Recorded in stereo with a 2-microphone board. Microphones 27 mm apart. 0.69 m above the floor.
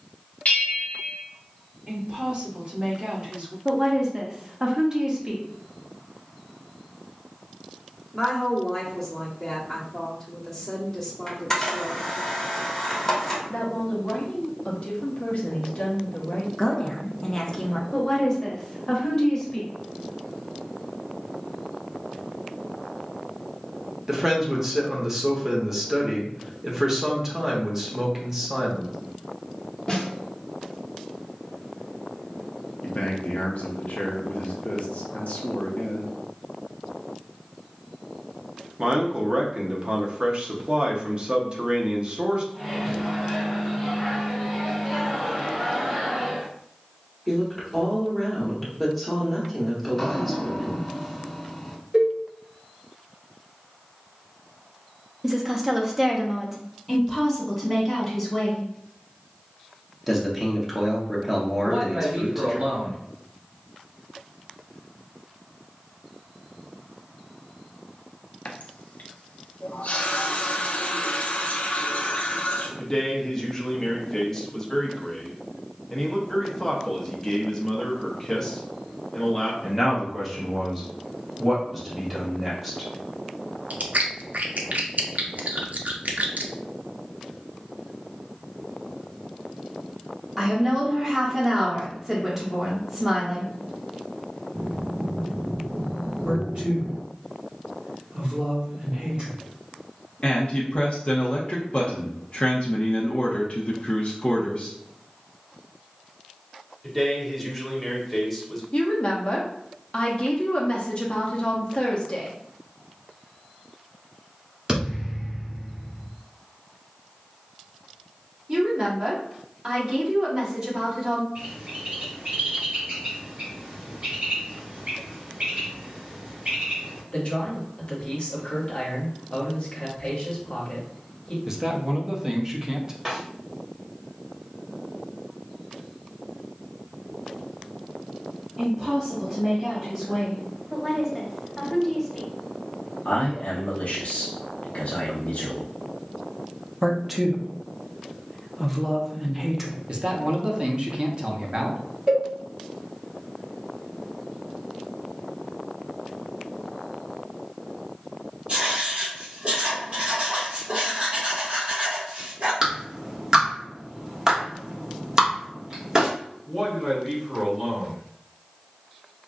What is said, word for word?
Impossible to make out his. But what is this? Of whom do you speak? My whole life was like that, I thought, with a sudden despondent shrug. That while the writing of different persons done with the right. Go down and ask him what. But what is this? Of whom do you speak? The friends would sit on the sofa in the study, and for some time would smoke in silence. He banged the arms of the chair with his fists and swore again. My uncle reckoned upon a fresh supply from subterranean source. He looked all around, but saw nothing of the wise woman. Missus Costello stared a moment. Impossible to make out his way. Does the pain of toil repel more what than its fruit? What alone? Today, his usually merry face was very grave, and he looked very thoughtful as he gave his mother her kiss and a laugh. And now the question was, what was to be done next? I have known her half an hour, said Winterbourne, smiling. Work, too, of love and hatred. And he pressed an electric button, transmitting an order to the crew's quarters. Today, his usually merry face was... You remember? I gave you a message about it on Thursday. You remember? I gave you a message about it on... The drawing of the piece of curved iron out of his capacious pocket. He... Is that one of the things you can't... Impossible to make out his way. But what is this? Of whom do you speak? I am malicious, because I am miserable. Part two. Of love and hatred. Is that one of the things you can't tell me about? Why did I leave her alone?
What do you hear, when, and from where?
0.5 s a bell: 60° left (ahead or behind), 0.7 m
1.9 s a woman speaking: 40° right (ahead or behind), 1.4 m
3.6 s a woman speaking: 30° right (ahead or behind), 0.8 m
8.1 s a woman speaking: 10° left (ahead or behind), 1.2 m
11.3 s a camera shutter: 15° left (ahead or behind), 1.3 m
13.5 s a woman speaking: 45° left (ahead or behind), 0.8 m
16.6 s a woman speaking: 15° left (ahead or behind), 0.7 m
17.9 s a woman speaking: 15° left (ahead or behind), 1.3 m
24.1 s a man speaking: 20° right (ahead or behind), 0.9 m
29.9 s a snare drum: 25° left (ahead or behind), 1.0 m
32.8 s a man speaking: 55° left (ahead or behind), 0.8 m
38.8 s a man speaking: 35° right (ahead or behind), 0.8 m
42.5 s a microwave: 5° left (ahead or behind), 1.6 m
47.3 s a woman speaking: 5° left (ahead or behind), 1.3 m
49.9 s dripping: 5° left (ahead or behind), 1.6 m
51.9 s a cowbell: 30° right (ahead or behind), 1.9 m
55.2 s a woman speaking: 15° right (ahead or behind), 0.7 m
56.9 s a woman speaking: centre (ahead or behind), 2.0 m
60.1 s a man speaking: 5° right (ahead or behind), 0.9 m
61.6 s a man speaking: 55° right (ahead or behind), 2 m
68.5 s a running tap: 55° left (ahead or behind), 0.5 m
72.8 s a man speaking: 10° left (ahead or behind), 0.8 m
79.6 s a man speaking: centre (ahead or behind), 1.6 m
83.7 s chewing: 75° right (ahead or behind), 0.5 m
90.4 s a woman speaking: 5° right (ahead or behind), 1.3 m
94.5 s breathing: 50° right (ahead or behind), 0.9 m
96.2 s a man speaking: 40° right (ahead or behind), 2 m
100.2 s a man speaking: 40° left (ahead or behind), 0.7 m
106.8 s a man speaking: 5° left (ahead or behind), 1.2 m
108.7 s a woman speaking: 35° left (ahead or behind), 0.9 m
114.7 s a thud: 20° right (ahead or behind), 1.7 m
118.5 s a woman speaking: 35° right (ahead or behind), 1.8 m
121.3 s a bird: 40° right (ahead or behind), 2 m
127.1 s a man speaking: 40° left (ahead or behind), 1.4 m
131.4 s a man speaking: 25° right (ahead or behind), 0.7 m
133.1 s a snare drum: 10° right (ahead or behind), 1.7 m
138.6 s a woman speaking: centre (ahead or behind), 1.7 m
140.7 s a woman speaking: centre (ahead or behind), 1.2 m
143.1 s a man speaking: 50° left (ahead or behind), 0.8 m
146.8 s a man speaking: 10° right (ahead or behind), 0.7 m
149.9 s a man speaking: 40° right (ahead or behind), 0.8 m
152.1 s a cowbell: 25° right (ahead or behind), 2 m
158.5 s writing: 45° right (ahead or behind), 1.8 m
162.6 s a clap: 25° right (ahead or behind), 1.2 m
166.5 s a man speaking: 10° right (ahead or behind), 2 m